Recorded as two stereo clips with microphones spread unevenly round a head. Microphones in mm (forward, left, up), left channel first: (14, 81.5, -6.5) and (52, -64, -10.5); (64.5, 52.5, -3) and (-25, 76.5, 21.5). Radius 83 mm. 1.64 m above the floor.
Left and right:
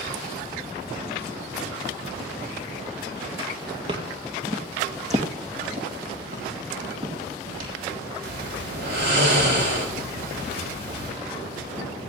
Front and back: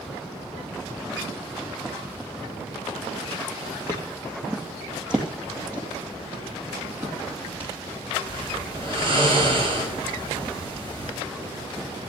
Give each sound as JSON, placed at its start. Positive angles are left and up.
{"t": 3.9, "sound": "footsteps", "azimuth_deg": -90, "distance_m": 1.8}
{"t": 8.2, "sound": "snoring", "azimuth_deg": -80, "distance_m": 4.0}